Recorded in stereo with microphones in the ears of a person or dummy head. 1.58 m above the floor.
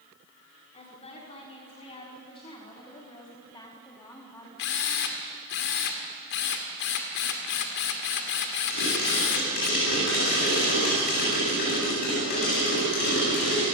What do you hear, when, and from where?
0.7 s a woman speaking: 30° left (ahead or behind), 5.5 m; by 4.5 s 15° left (ahead or behind), 3.5 m
4.6 s a drill: 60° left (ahead or behind), 2 m
8.7 s a pop: 50° left (ahead or behind), 9.5 m